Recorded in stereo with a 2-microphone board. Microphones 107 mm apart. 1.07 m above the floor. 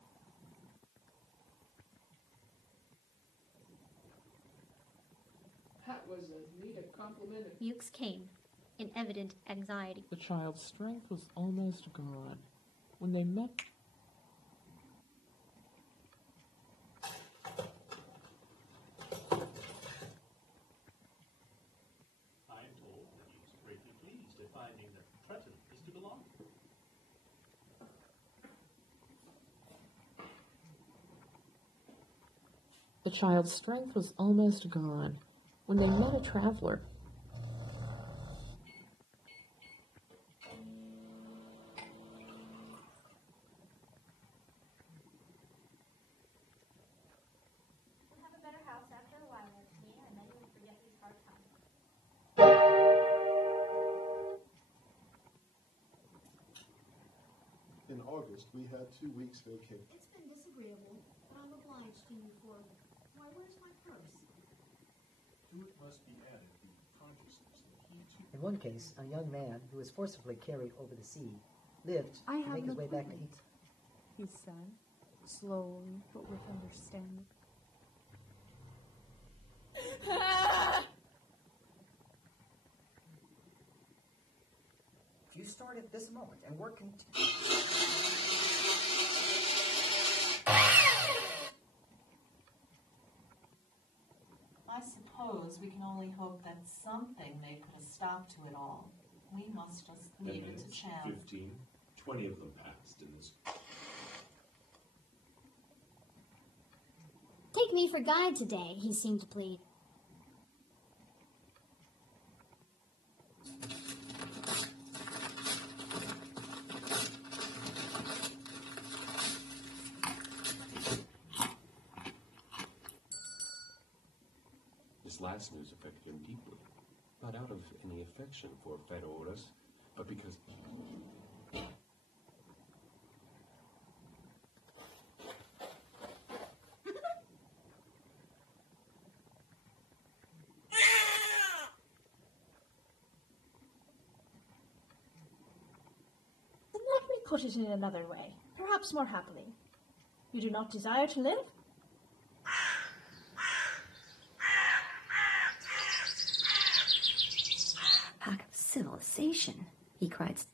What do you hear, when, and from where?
5.8 s a woman speaking: 75° left (ahead or behind), 5.5 m
7.6 s a woman speaking: 5° right (ahead or behind), 0.9 m
10.1 s a woman speaking: 55° left (ahead or behind), 0.6 m
13.6 s a finger snap: 85° left, 0.7 m
17.0 s a rattle: 50° left (ahead or behind), 3 m
22.5 s a man speaking: 80° left, 6.5 m
26.4 s footsteps: 5° left (ahead or behind), 1.9 m; by 32.9 s 80° left, 9.5 m
33.0 s a woman speaking: 50° right (ahead or behind), 0.5 m
35.8 s a sliding door: 45° right (ahead or behind), 0.7 m
38.7 s a microwave: 85° left, 8.5 m
41.8 s a clink: 75° left (ahead or behind), 5 m
48.1 s a woman speaking: 40° left (ahead or behind), 4 m
52.4 s a piano: 60° right (ahead or behind), 0.8 m
56.2 s a camera shutter: 70° left (ahead or behind), 6 m
57.9 s a man speaking: 80° left, 4 m
59.9 s a woman speaking: 80° left, 9 m
65.5 s a man speaking: 85° left, 8 m
68.3 s a man speaking: centre (ahead or behind), 1.0 m
72.3 s a woman speaking: 25° left (ahead or behind), 0.7 m
76.2 s a sliding door: 90° left, 7.5 m
79.8 s a gasp: 40° left (ahead or behind), 0.8 m
85.3 s a man speaking: 30° left (ahead or behind), 2.5 m
87.1 s a blender: 70° left (ahead or behind), 9 m
90.5 s sawing: 15° right (ahead or behind), 0.9 m
94.7 s a woman speaking: 75° left (ahead or behind), 6.5 m
100.2 s a man speaking: 75° left (ahead or behind), 6.5 m
103.5 s a crack: 15° left (ahead or behind), 2.5 m
107.5 s a woman speaking: 50° left (ahead or behind), 0.7 m
113.5 s tearing paper: 40° left (ahead or behind), 1.5 m
120.0 s chewing: 10° left (ahead or behind), 0.8 m
123.1 s a bell: 70° left (ahead or behind), 3 m
125.0 s a man speaking: 70° left (ahead or behind), 1.4 m
130.5 s a drawer: 70° left (ahead or behind), 8.5 m
134.0 s footsteps: 20° left (ahead or behind), 1.6 m; by 136.8 s 60° left (ahead or behind), 3 m
136.8 s a giggle: 20° left (ahead or behind), 1.5 m
140.7 s a baby crying: 85° left, 1.1 m
146.7 s a woman speaking: 45° left (ahead or behind), 1.0 m
152.5 s a bird: 5° right (ahead or behind), 0.9 m
158.2 s a woman speaking: 10° left (ahead or behind), 0.6 m